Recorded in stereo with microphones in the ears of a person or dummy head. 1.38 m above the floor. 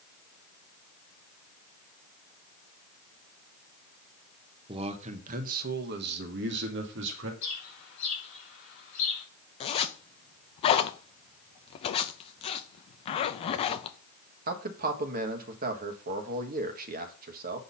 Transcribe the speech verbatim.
Block and pencil as the reason of his presence. How could Papa manage without her for a whole year, she asked herself.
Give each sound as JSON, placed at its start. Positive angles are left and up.
{"t": 4.7, "sound": "a man speaking", "side_deg": -30, "distance_m": 1.0}
{"t": 7.4, "sound": "a bird", "side_deg": 50, "distance_m": 4.5}
{"t": 9.6, "sound": "a zipper", "side_deg": 35, "distance_m": 0.8}
{"t": 14.5, "sound": "a man speaking", "side_deg": -55, "distance_m": 1.3}